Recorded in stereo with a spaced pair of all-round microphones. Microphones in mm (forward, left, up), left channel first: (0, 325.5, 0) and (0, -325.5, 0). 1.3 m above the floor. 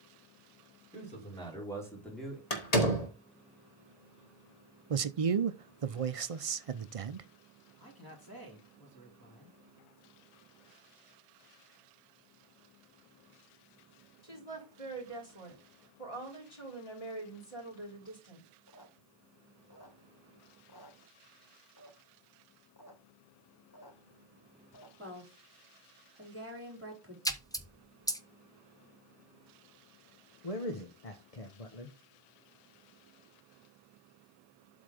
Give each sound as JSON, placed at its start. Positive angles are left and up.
{"t": 0.9, "sound": "a man speaking", "side_deg": 10, "distance_m": 4.0}
{"t": 2.5, "sound": "a door slam", "side_deg": 70, "distance_m": 1.6}
{"t": 4.9, "sound": "a man speaking", "side_deg": -55, "distance_m": 0.7}
{"t": 7.8, "sound": "a man speaking", "side_deg": 35, "distance_m": 2.5}
{"t": 14.2, "sound": "a woman speaking", "side_deg": 55, "distance_m": 3.5}
{"t": 18.7, "sound": "a squeak", "side_deg": 35, "distance_m": 1.3}
{"t": 25.0, "sound": "a woman speaking", "side_deg": -20, "distance_m": 4.0}
{"t": 27.2, "sound": "a splash", "side_deg": 5, "distance_m": 0.7}
{"t": 30.4, "sound": "a man speaking", "side_deg": 60, "distance_m": 1.1}